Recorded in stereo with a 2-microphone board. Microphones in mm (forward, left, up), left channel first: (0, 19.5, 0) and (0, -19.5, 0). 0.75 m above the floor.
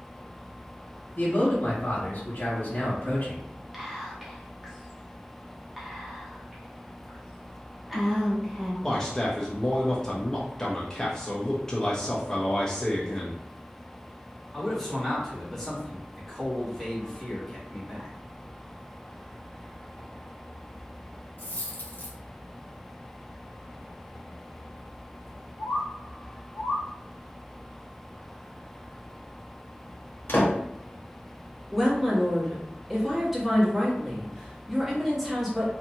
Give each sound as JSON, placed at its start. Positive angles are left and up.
{"t": 1.1, "sound": "a man speaking", "side_deg": 60, "distance_m": 1.6}
{"t": 3.7, "sound": "whispering", "side_deg": -5, "distance_m": 1.0}
{"t": 8.8, "sound": "a man speaking", "side_deg": 15, "distance_m": 0.6}
{"t": 14.5, "sound": "a man speaking", "side_deg": 10, "distance_m": 1.3}
{"t": 21.4, "sound": "a dropped coin", "side_deg": 55, "distance_m": 1.5}
{"t": 25.6, "sound": "a bird", "side_deg": 65, "distance_m": 0.6}
{"t": 30.3, "sound": "a door slam", "side_deg": 60, "distance_m": 0.7}
{"t": 31.7, "sound": "a woman speaking", "side_deg": -5, "distance_m": 1.2}